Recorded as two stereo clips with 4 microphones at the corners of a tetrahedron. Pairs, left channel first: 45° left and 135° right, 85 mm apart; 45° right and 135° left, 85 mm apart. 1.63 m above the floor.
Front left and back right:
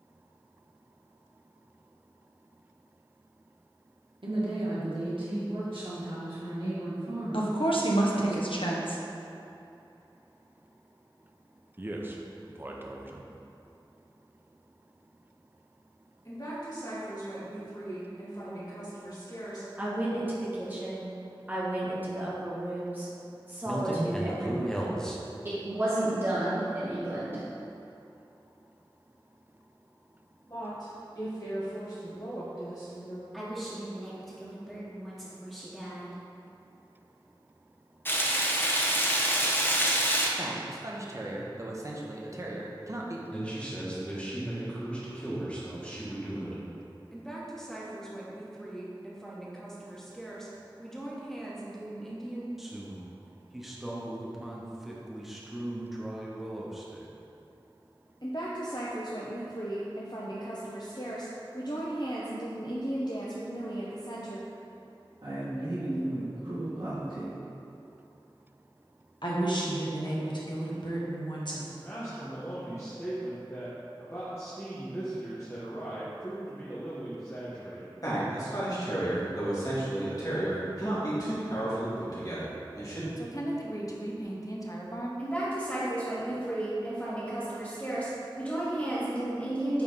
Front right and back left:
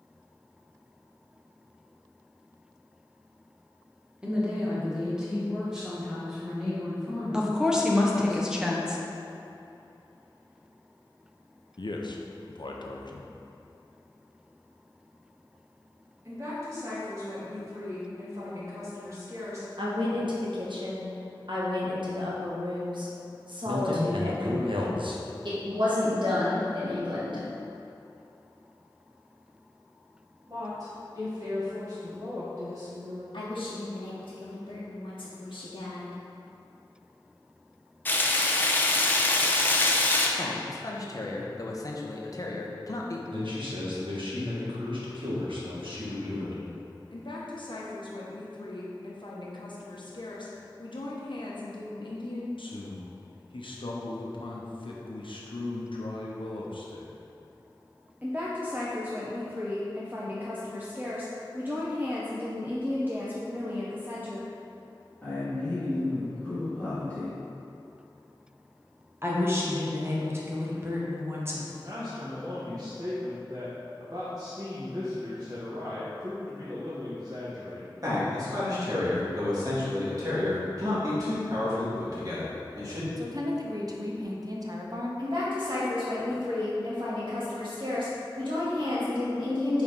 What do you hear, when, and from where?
4.2 s a woman speaking: 150° right, 1.4 m; by 8.3 s 140° right, 4.5 m
7.3 s a woman speaking: 50° left, 1.0 m
11.8 s a man speaking: 70° right, 0.7 m
16.2 s a woman speaking: 80° left, 2.5 m
19.8 s a woman speaking: 155° left, 1.4 m
23.6 s a man speaking: 125° left, 0.9 m
25.4 s a woman speaking: 160° left, 1.2 m
30.5 s a woman speaking: 85° left, 1.8 m
33.3 s a woman speaking: 50° right, 1.0 m
38.0 s frying: 5° left, 0.7 m
40.4 s a man speaking: 85° right, 0.8 m
43.3 s a man speaking: 120° left, 1.8 m
47.1 s a woman speaking: 40° right, 0.9 m
52.6 s a man speaking: 50° right, 0.9 m
58.2 s a woman speaking: 70° left, 0.7 m
65.2 s a man speaking: 115° right, 2 m
69.2 s a woman speaking: 75° left, 1.3 m
71.8 s a man speaking: 95° left, 1.0 m
78.0 s a man speaking: 90° left, 2 m
83.2 s a woman speaking: 90° left, 0.9 m
85.2 s a woman speaking: 115° left, 2 m